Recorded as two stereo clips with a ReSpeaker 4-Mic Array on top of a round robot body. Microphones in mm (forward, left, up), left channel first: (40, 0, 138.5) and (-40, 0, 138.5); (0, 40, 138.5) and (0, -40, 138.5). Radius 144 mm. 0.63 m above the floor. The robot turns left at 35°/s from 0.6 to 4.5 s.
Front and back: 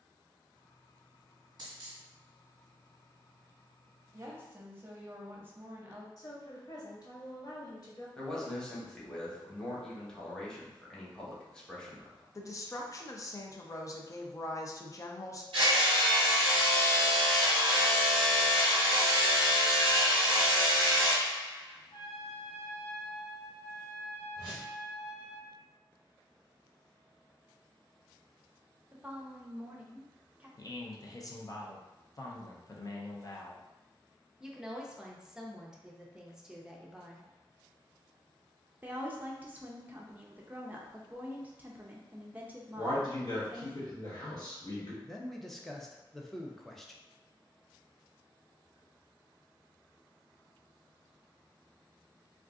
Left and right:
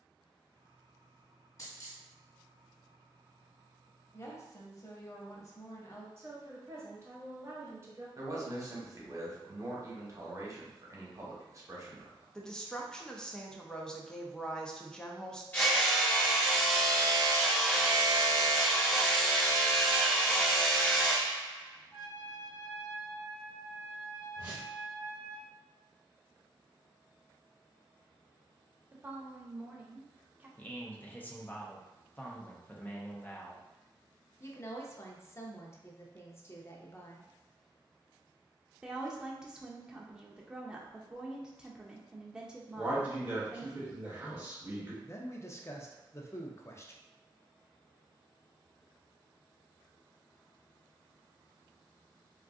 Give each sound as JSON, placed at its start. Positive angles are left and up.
{"t": 1.6, "sound": "a dropped coin", "azimuth_deg": 140, "distance_m": 1.7}
{"t": 4.1, "sound": "a woman speaking", "azimuth_deg": 135, "distance_m": 1.0}
{"t": 6.2, "sound": "a woman speaking", "azimuth_deg": -35, "distance_m": 1.3}
{"t": 8.2, "sound": "a man speaking", "azimuth_deg": -75, "distance_m": 1.3}
{"t": 12.3, "sound": "a woman speaking", "azimuth_deg": 10, "distance_m": 0.7}
{"t": 15.5, "sound": "hammering", "azimuth_deg": 155, "distance_m": 0.6}
{"t": 21.9, "sound": "a trumpet", "azimuth_deg": 20, "distance_m": 1.4}
{"t": 24.4, "sound": "a whoosh", "azimuth_deg": -145, "distance_m": 0.5}
{"t": 28.9, "sound": "a woman speaking", "azimuth_deg": -130, "distance_m": 0.9}
{"t": 30.6, "sound": "a man speaking", "azimuth_deg": 25, "distance_m": 0.8}
{"t": 34.4, "sound": "a woman speaking", "azimuth_deg": 105, "distance_m": 0.8}
{"t": 38.8, "sound": "a woman speaking", "azimuth_deg": -160, "distance_m": 0.7}
{"t": 42.8, "sound": "a man speaking", "azimuth_deg": -30, "distance_m": 1.8}
{"t": 45.0, "sound": "a man speaking", "azimuth_deg": 85, "distance_m": 0.7}